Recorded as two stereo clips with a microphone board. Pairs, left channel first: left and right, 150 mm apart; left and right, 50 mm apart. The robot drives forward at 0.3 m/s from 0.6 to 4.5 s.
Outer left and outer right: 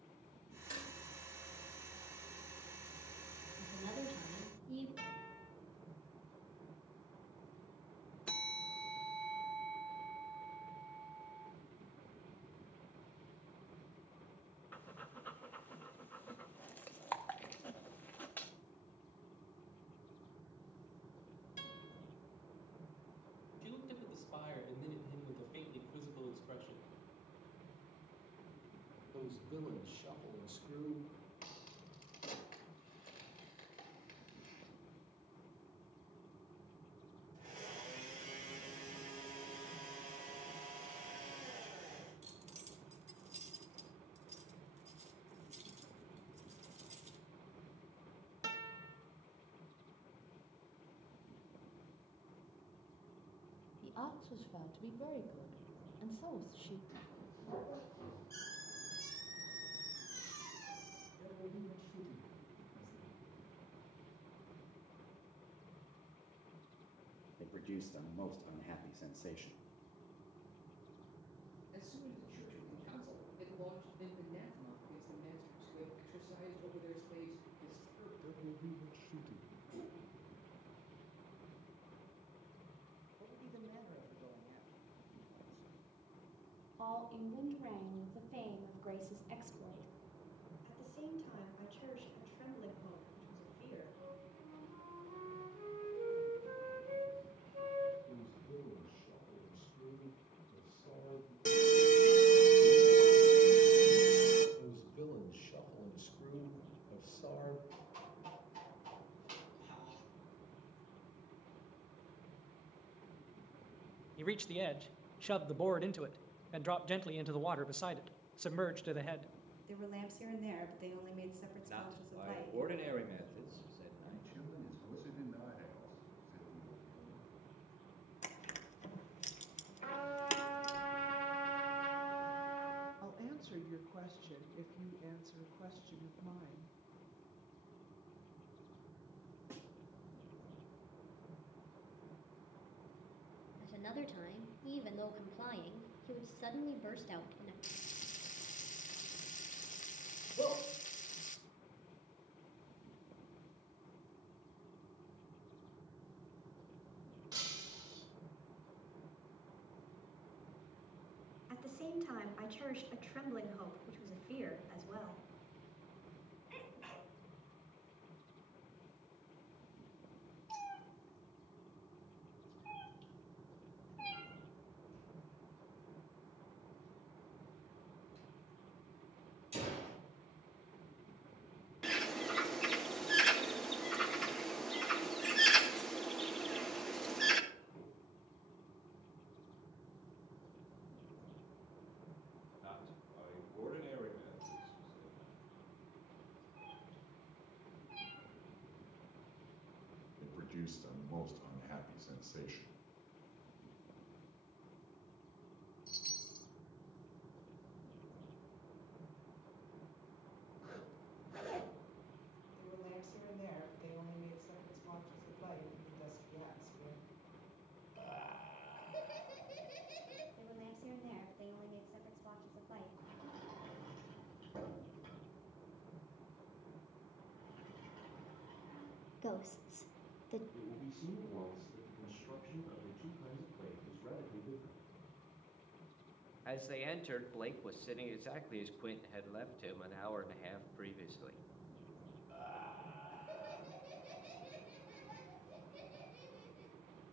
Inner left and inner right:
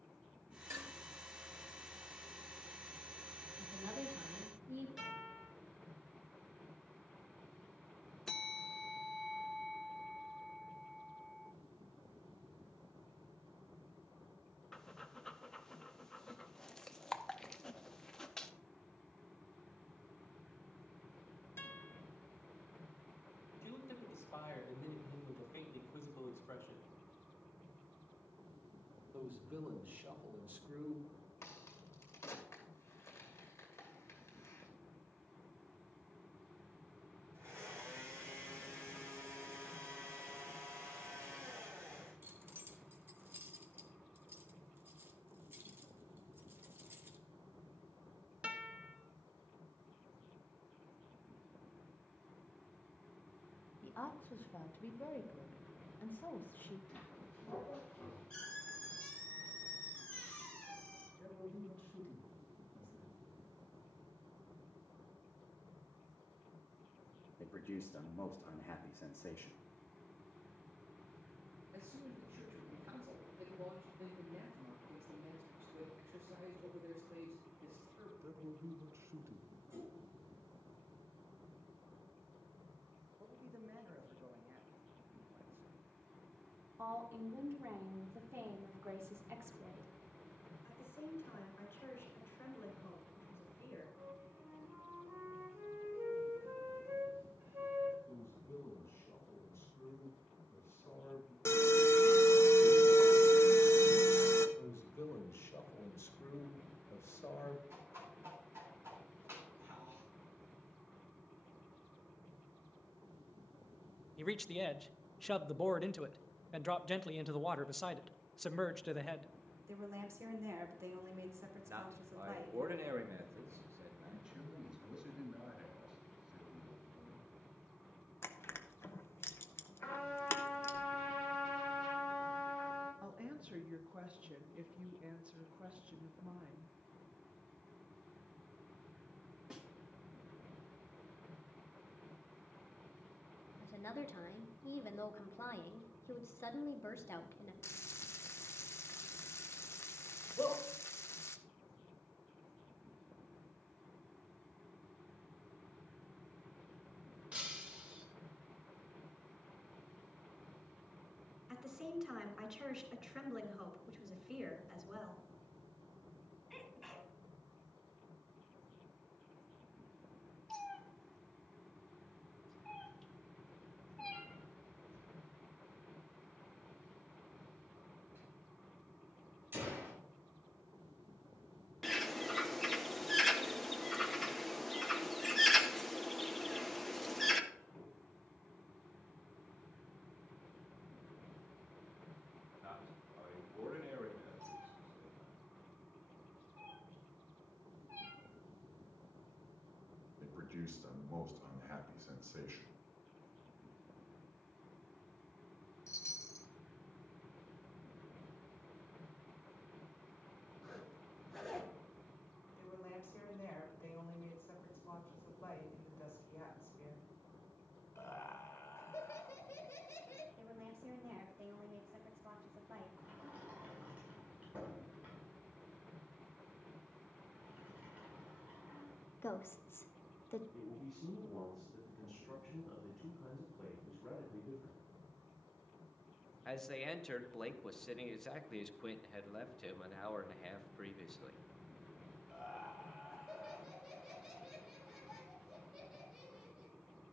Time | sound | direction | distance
0.7 | dishes clattering | 75° right (ahead or behind) | 3 m
3.6 | a woman speaking | 50° right (ahead or behind) | 3 m
5.0 | a guitar | 5° right (ahead or behind) | 6.5 m
8.3 | a bell | 5° left (ahead or behind) | 0.8 m
14.7 | breathing | 15° left (ahead or behind) | 0.6 m
21.6 | a guitar | 65° left (ahead or behind) | 1.3 m
23.6 | a man speaking | 65° left (ahead or behind) | 3 m
29.1 | a man speaking | 40° right (ahead or behind) | 1.7 m
31.4 | a crack | 75° left (ahead or behind) | 2 m
37.3 | a blender | 65° right (ahead or behind) | 6.5 m
42.2 | keys jangling | 55° right (ahead or behind) | 1.1 m
48.4 | a guitar | 25° right (ahead or behind) | 1.0 m
53.8 | a woman speaking | 40° left (ahead or behind) | 1.0 m
56.9 | a squeak | 20° left (ahead or behind) | 5 m
61.2 | a man speaking | 30° left (ahead or behind) | 5 m
67.4 | a man speaking | 65° left (ahead or behind) | 0.9 m
71.7 | a man speaking | 70° right (ahead or behind) | 2 m
78.2 | a man speaking | 75° right (ahead or behind) | 0.9 m
79.7 | a whoosh | 80° right | 6.5 m
83.2 | a man speaking | 50° right (ahead or behind) | 1.1 m
86.8 | a woman speaking | 60° right (ahead or behind) | 1.9 m
90.6 | a woman speaking | 60° left (ahead or behind) | 5 m
94.0 | a flute | 65° right (ahead or behind) | 3 m
98.1 | a man speaking | 75° left (ahead or behind) | 2.5 m
101.5 | an alarm | 65° left (ahead or behind) | 0.8 m
104.6 | a man speaking | 70° left (ahead or behind) | 1.5 m
107.7 | a whoosh | 65° right (ahead or behind) | 3 m
114.2 | a man speaking | 5° left (ahead or behind) | 0.5 m
119.7 | a woman speaking | 80° right | 1.6 m
121.7 | a man speaking | 70° right (ahead or behind) | 1.0 m
124.0 | a man speaking | 20° right (ahead or behind) | 4 m
128.2 | crushing | 60° left (ahead or behind) | 0.7 m
129.8 | a trumpet | 10° left (ahead or behind) | 5.5 m
133.0 | a woman speaking | 25° right (ahead or behind) | 0.9 m
139.5 | a snare drum | 20° right (ahead or behind) | 1.5 m
143.6 | a woman speaking | 65° left (ahead or behind) | 1.1 m
147.6 | frying | 65° left (ahead or behind) | 0.6 m
150.4 | a shout | 60° left (ahead or behind) | 1.4 m
157.3 | breaking glass | 30° right (ahead or behind) | 2 m
161.5 | a woman speaking | 15° right (ahead or behind) | 3 m
166.5 | a sneeze | centre (ahead or behind) | 2 m
170.5 | a cat meowing | 5° left (ahead or behind) | 1.8 m
174.9 | a door slam | 45° right (ahead or behind) | 6.5 m
181.8 | a bird | centre (ahead or behind) | 0.8 m
187.5 | a squeak | 15° left (ahead or behind) | 5 m
192.6 | a man speaking | 40° right (ahead or behind) | 4 m
194.4 | a cat meowing | 75° right (ahead or behind) | 3 m
200.2 | a man speaking | 75° right (ahead or behind) | 2.5 m
205.9 | a chime | 85° left | 0.8 m
210.6 | a zipper | 5° left (ahead or behind) | 1.4 m
212.6 | a woman speaking | 45° left (ahead or behind) | 6.5 m
217.9 | laughter | 75° left (ahead or behind) | 1.5 m
220.4 | a woman speaking | 60° right (ahead or behind) | 1.4 m
223.0 | a sliding door | 30° right (ahead or behind) | 5 m
229.2 | a woman speaking | 55° left (ahead or behind) | 0.8 m
230.5 | a man speaking | 5° left (ahead or behind) | 3 m
236.4 | a man speaking | 10° left (ahead or behind) | 0.8 m
242.3 | laughter | 10° right (ahead or behind) | 6 m